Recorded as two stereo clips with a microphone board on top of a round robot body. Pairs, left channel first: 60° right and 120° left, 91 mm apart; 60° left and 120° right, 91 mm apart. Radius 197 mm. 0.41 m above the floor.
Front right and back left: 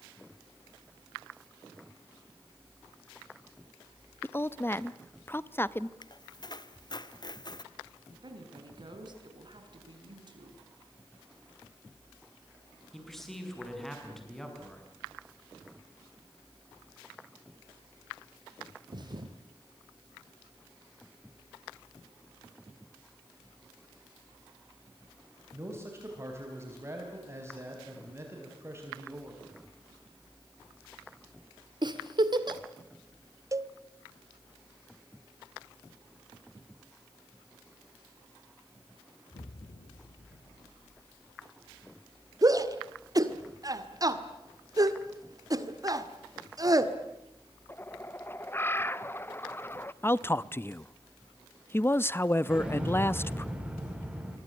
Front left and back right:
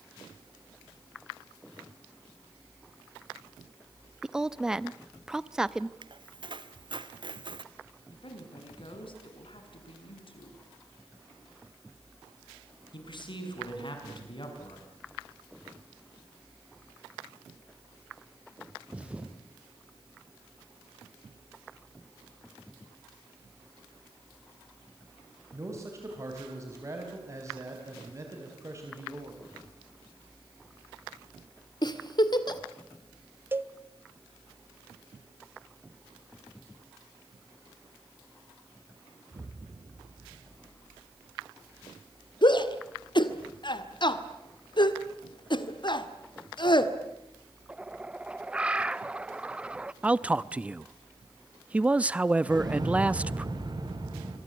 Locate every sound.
4.2 s a woman speaking: 45° right, 1.1 m
6.0 s a squeak: 95° right, 1.5 m
8.1 s a woman speaking: 85° left, 5.5 m
12.9 s a man speaking: 25° left, 6.5 m
18.9 s a thud: 160° left, 3 m
25.5 s a man speaking: straight behind, 4 m
31.8 s a giggle: 90° left, 2.5 m
33.5 s a cowbell: 175° left, 1.2 m
39.3 s an explosion: 70° right, 0.8 m
42.4 s a shout: 80° left, 2 m
47.7 s a bird: 60° right, 1.1 m
50.0 s a man speaking: 65° right, 0.8 m
52.5 s an explosion: 160° right, 4 m